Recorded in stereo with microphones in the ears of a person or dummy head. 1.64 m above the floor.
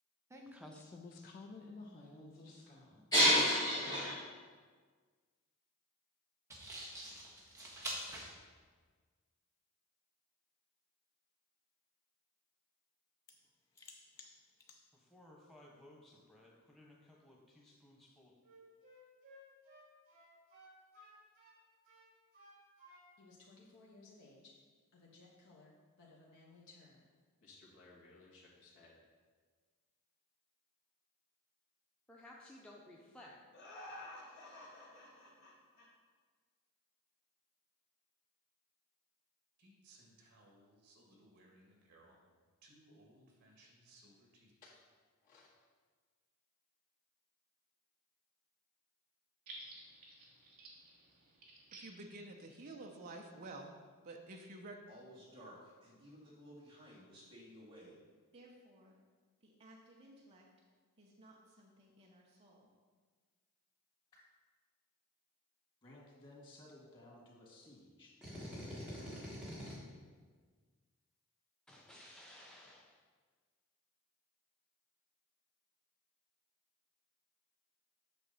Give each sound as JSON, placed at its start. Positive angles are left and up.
{"t": 0.3, "sound": "a woman speaking", "side_deg": -15, "distance_m": 0.9}
{"t": 3.1, "sound": "breaking glass", "side_deg": 20, "distance_m": 1.9}
{"t": 6.5, "sound": "sawing", "side_deg": -15, "distance_m": 1.4}
{"t": 13.3, "sound": "crushing", "side_deg": 25, "distance_m": 0.6}
{"t": 14.9, "sound": "a man speaking", "side_deg": 0, "distance_m": 1.1}
{"t": 18.4, "sound": "a flute", "side_deg": -45, "distance_m": 2.0}
{"t": 23.2, "sound": "a woman speaking", "side_deg": 70, "distance_m": 1.4}
{"t": 27.4, "sound": "a man speaking", "side_deg": 75, "distance_m": 2.0}
{"t": 32.1, "sound": "a woman speaking", "side_deg": 10, "distance_m": 0.8}
{"t": 33.5, "sound": "laughter", "side_deg": 60, "distance_m": 2.5}
{"t": 39.6, "sound": "a man speaking", "side_deg": -60, "distance_m": 1.9}
{"t": 44.6, "sound": "a clink", "side_deg": 50, "distance_m": 1.8}
{"t": 49.5, "sound": "keys jangling", "side_deg": -45, "distance_m": 1.1}
{"t": 51.7, "sound": "a woman speaking", "side_deg": -35, "distance_m": 0.7}
{"t": 54.9, "sound": "a man speaking", "side_deg": -25, "distance_m": 3.0}
{"t": 58.3, "sound": "a woman speaking", "side_deg": -30, "distance_m": 0.9}
{"t": 64.1, "sound": "a whoosh", "side_deg": 30, "distance_m": 2.5}
{"t": 65.8, "sound": "a man speaking", "side_deg": 30, "distance_m": 2.0}
{"t": 68.2, "sound": "a drill", "side_deg": 0, "distance_m": 1.5}
{"t": 71.7, "sound": "an explosion", "side_deg": 5, "distance_m": 0.7}